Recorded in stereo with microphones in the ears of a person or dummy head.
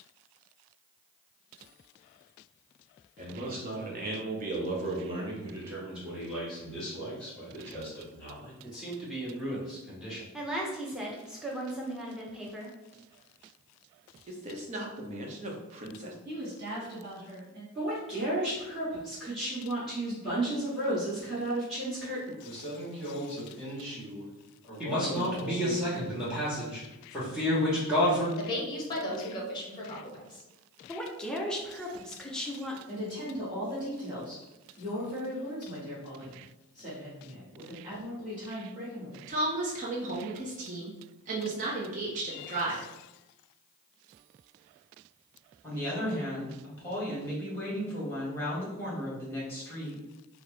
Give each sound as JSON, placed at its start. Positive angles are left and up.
{"t": 3.2, "sound": "a man speaking", "side_deg": -35, "distance_m": 1.1}
{"t": 8.6, "sound": "a man speaking", "side_deg": -5, "distance_m": 1.4}
{"t": 10.3, "sound": "a woman speaking", "side_deg": 0, "distance_m": 0.8}
{"t": 14.3, "sound": "a man speaking", "side_deg": -40, "distance_m": 0.8}
{"t": 16.2, "sound": "a woman speaking", "side_deg": -50, "distance_m": 1.5}
{"t": 17.8, "sound": "a woman speaking", "side_deg": -5, "distance_m": 1.4}
{"t": 22.4, "sound": "a man speaking", "side_deg": 5, "distance_m": 2.0}
{"t": 24.8, "sound": "a man speaking", "side_deg": 0, "distance_m": 0.9}
{"t": 28.4, "sound": "a woman speaking", "side_deg": 20, "distance_m": 1.0}
{"t": 30.9, "sound": "a woman speaking", "side_deg": 5, "distance_m": 0.6}
{"t": 32.9, "sound": "a woman speaking", "side_deg": -15, "distance_m": 1.6}
{"t": 39.3, "sound": "a woman speaking", "side_deg": -35, "distance_m": 0.7}
{"t": 45.6, "sound": "a woman speaking", "side_deg": 10, "distance_m": 1.6}